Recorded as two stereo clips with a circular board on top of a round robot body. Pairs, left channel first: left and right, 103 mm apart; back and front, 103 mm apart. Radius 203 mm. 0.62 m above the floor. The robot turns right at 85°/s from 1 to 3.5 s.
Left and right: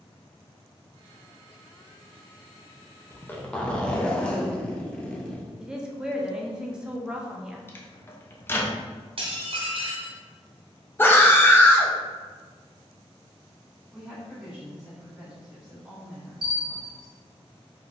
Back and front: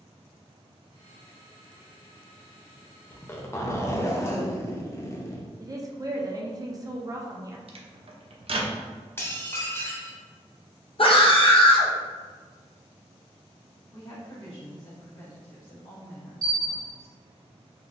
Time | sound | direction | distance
3.1 | a zipper | 125° left | 0.9 m
5.6 | a woman speaking | 10° right | 0.9 m
7.7 | a microwave | 20° left | 0.6 m
9.2 | dishes clattering | 115° right | 0.9 m
11.0 | a scream | 155° left | 1.0 m
13.9 | a woman speaking | 170° right | 1.6 m
16.4 | a bell | 50° left | 1.9 m